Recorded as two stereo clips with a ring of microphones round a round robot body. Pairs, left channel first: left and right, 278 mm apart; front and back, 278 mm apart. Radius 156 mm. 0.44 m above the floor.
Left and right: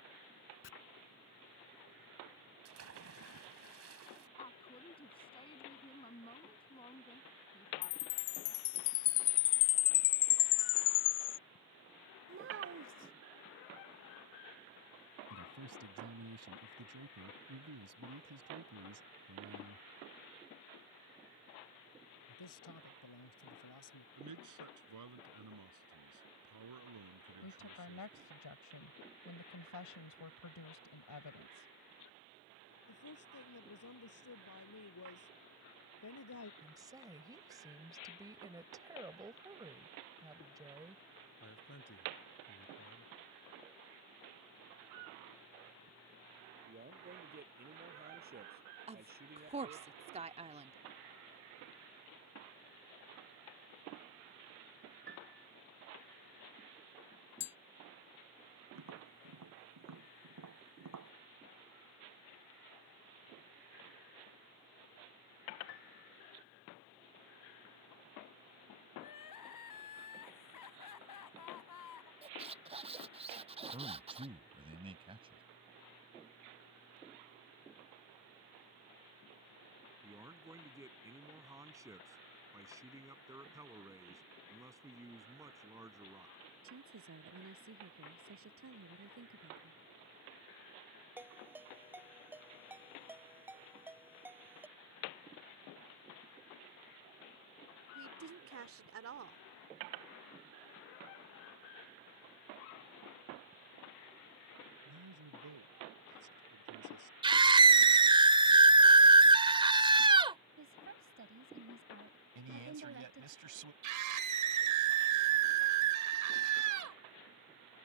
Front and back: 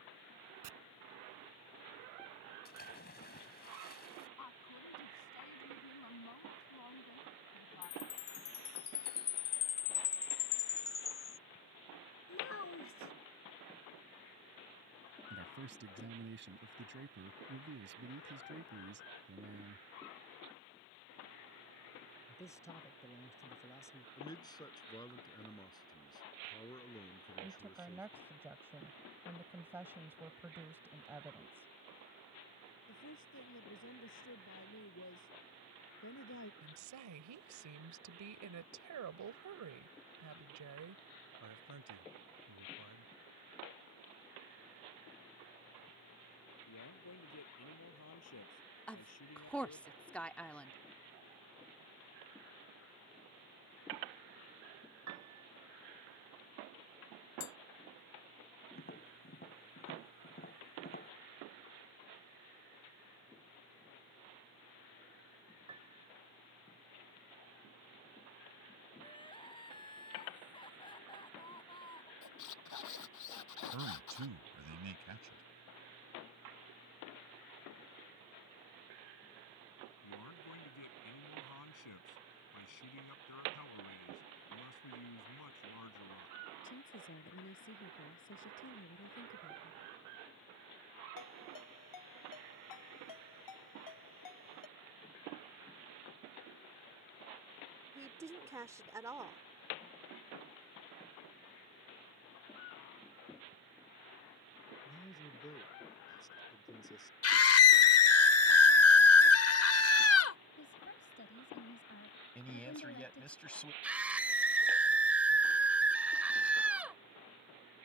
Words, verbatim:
I couldn't have stayed with him a moment longer, he thought. Mouse! The first examination of the draper reveals beneath his draperies the... This topic belongs to the philosophy. Amid such violent animosities, power alone could ensure safety. We took our next objection when the confessions were produced in evidence. The first thing that was understood by me was Benedict. And say, he seems to be in a terrible hurry, added Jerry. I have plenty, he replied. We aren't going to get any more high ships. Of course it's Sky Island. Hurry, too, or they may catch it. We aren't going to get any more Han ships by shooting up their repeller rays unless we use much larger rockets. Chances are that when I see her, Grace, I shall tell her what I think about her. We didn't catch it at all. Your boat, asked the princess. His first studies in his art. Any answer yet, Mister Sweet?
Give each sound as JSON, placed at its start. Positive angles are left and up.
{"t": 0.6, "sound": "chopping", "azimuth_deg": 145}
{"t": 2.6, "sound": "a splash", "azimuth_deg": -55}
{"t": 4.4, "sound": "a woman speaking", "azimuth_deg": 20}
{"t": 7.8, "sound": "a chime", "azimuth_deg": 60}
{"t": 12.3, "sound": "a child speaking", "azimuth_deg": -45}
{"t": 15.3, "sound": "a man speaking", "azimuth_deg": -130}
{"t": 22.3, "sound": "a man speaking", "azimuth_deg": 80}
{"t": 24.2, "sound": "a man speaking", "azimuth_deg": -75}
{"t": 27.4, "sound": "a woman speaking", "azimuth_deg": 95}
{"t": 32.9, "sound": "a woman speaking", "azimuth_deg": 55}
{"t": 36.6, "sound": "a woman speaking", "azimuth_deg": -170}
{"t": 41.4, "sound": "a man speaking", "azimuth_deg": 150}
{"t": 46.7, "sound": "a man speaking", "azimuth_deg": -35}
{"t": 48.9, "sound": "a woman speaking", "azimuth_deg": -80}
{"t": 55.1, "sound": "a piano", "azimuth_deg": -150}
{"t": 57.4, "sound": "tapping", "azimuth_deg": 40}
{"t": 58.8, "sound": "tapping", "azimuth_deg": -60}
{"t": 65.7, "sound": "a piano", "azimuth_deg": 105}
{"t": 69.0, "sound": "crying", "azimuth_deg": 75}
{"t": 72.2, "sound": "a squeak", "azimuth_deg": -20}
{"t": 73.7, "sound": "a man speaking", "azimuth_deg": -165}
{"t": 80.0, "sound": "a man speaking", "azimuth_deg": -10}
{"t": 86.6, "sound": "a woman speaking", "azimuth_deg": -50}
{"t": 91.2, "sound": "a ringtone", "azimuth_deg": -5}
{"t": 97.9, "sound": "a woman speaking", "azimuth_deg": -100}
{"t": 104.8, "sound": "a man speaking", "azimuth_deg": -75}
{"t": 107.2, "sound": "a scream", "azimuth_deg": -20}
{"t": 110.6, "sound": "a woman speaking", "azimuth_deg": -50}
{"t": 112.3, "sound": "a man speaking", "azimuth_deg": -85}
{"t": 113.8, "sound": "a scream", "azimuth_deg": -95}